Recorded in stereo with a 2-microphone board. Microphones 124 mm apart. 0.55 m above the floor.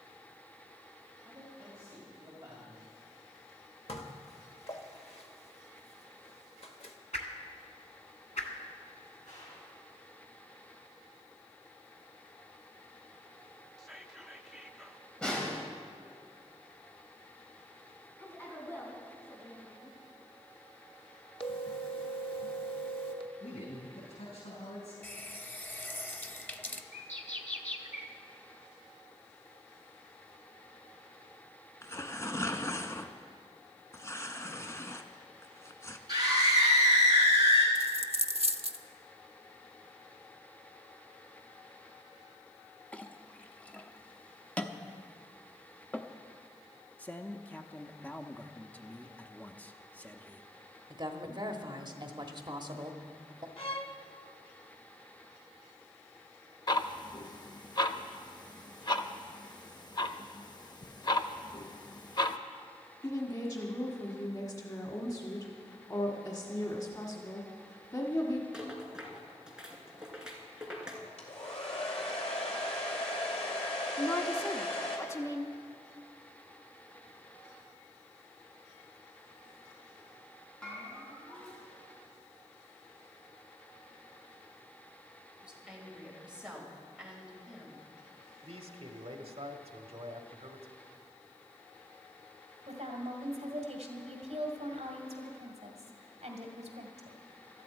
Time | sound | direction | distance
1.2 | a man speaking | 20° right (ahead or behind) | 4 m
3.9 | dishes clattering | 60° left (ahead or behind) | 1.2 m
7.1 | a whoosh | 80° left | 1.5 m
9.2 | a gunshot | 85° left | 4.5 m
13.8 | whispering | centre (ahead or behind) | 0.9 m
15.2 | a snare drum | 10° left (ahead or behind) | 3 m
18.2 | a woman speaking | 20° left (ahead or behind) | 5 m
21.4 | a phone ringing | 45° left (ahead or behind) | 0.7 m
23.4 | a man speaking | 70° left (ahead or behind) | 5.5 m
25.0 | a running tap | 15° left (ahead or behind) | 0.7 m
26.9 | a bird | 75° left (ahead or behind) | 1.3 m
31.8 | tearing paper | 25° left (ahead or behind) | 0.8 m
36.1 | a scream | 35° right (ahead or behind) | 6 m
37.8 | a dropped coin | 55° right (ahead or behind) | 0.7 m
42.9 | a clink | 10° left (ahead or behind) | 0.7 m
47.0 | a man speaking | 15° left (ahead or behind) | 0.7 m
50.9 | a woman speaking | 40° right (ahead or behind) | 1.2 m
53.6 | a violin | 60° left (ahead or behind) | 0.9 m
56.7 | ticking | 35° left (ahead or behind) | 0.6 m
63.0 | a woman speaking | 30° left (ahead or behind) | 1.5 m
68.5 | a rattle | 5° right (ahead or behind) | 2.5 m
71.2 | a hair dryer | 60° left (ahead or behind) | 2.5 m
74.0 | a woman speaking | 20° left (ahead or behind) | 1.0 m
80.6 | a bell | 10° left (ahead or behind) | 5 m
85.4 | a woman speaking | 10° right (ahead or behind) | 3 m
88.4 | a man speaking | 60° right (ahead or behind) | 1.2 m
92.7 | a woman speaking | 65° right (ahead or behind) | 2 m